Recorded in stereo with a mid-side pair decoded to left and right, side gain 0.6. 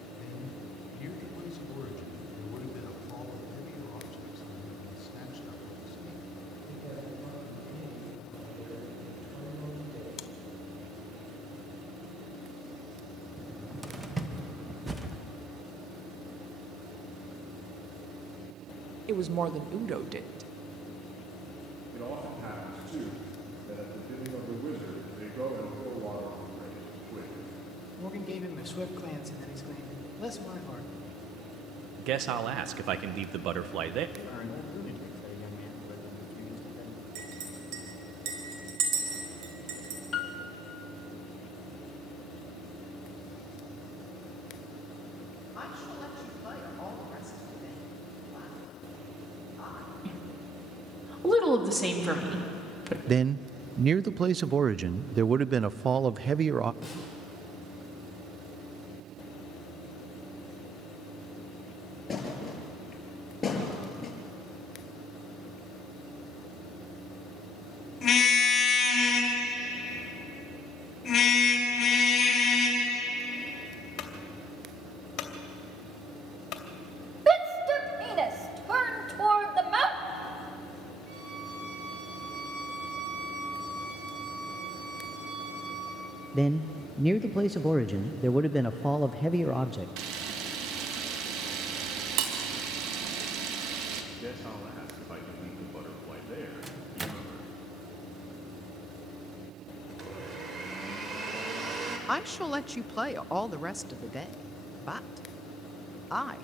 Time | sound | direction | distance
0.2 | a man speaking | 45° left | 4.5 m
6.6 | a man speaking | 25° right | 8.5 m
10.2 | chewing | 45° left | 0.8 m
13.4 | a cupboard door | 15° right | 2 m
19.1 | a woman speaking | 50° right | 1.0 m
21.9 | a man speaking | 40° right | 4 m
28.0 | a man speaking | 10° left | 3 m
32.0 | a man speaking | 65° right | 1.4 m
34.2 | a man speaking | 50° left | 3 m
37.1 | a clink | 70° right | 4.5 m
40.1 | a piano | 35° left | 2.5 m
45.5 | a woman speaking | 20° left | 8 m
50.0 | a woman speaking | 10° right | 3.5 m
53.1 | a man speaking | 35° right | 0.5 m
56.8 | a snare drum | straight ahead | 7.5 m
62.1 | a thud | 25° left | 5.5 m
68.0 | a car horn | 35° left | 5.5 m
74.0 | a clunk | 60° left | 2.5 m
77.3 | a shout | 30° right | 1.9 m
81.1 | a violin | 70° right | 8 m
86.3 | a man speaking | straight ahead | 0.8 m
90.0 | a camera shutter | 70° right | 2 m
94.1 | a man speaking | 10° right | 2.5 m
96.6 | a microwave | 20° right | 1.4 m
99.9 | a blender | 35° right | 3.5 m
102.1 | a woman speaking | straight ahead | 0.7 m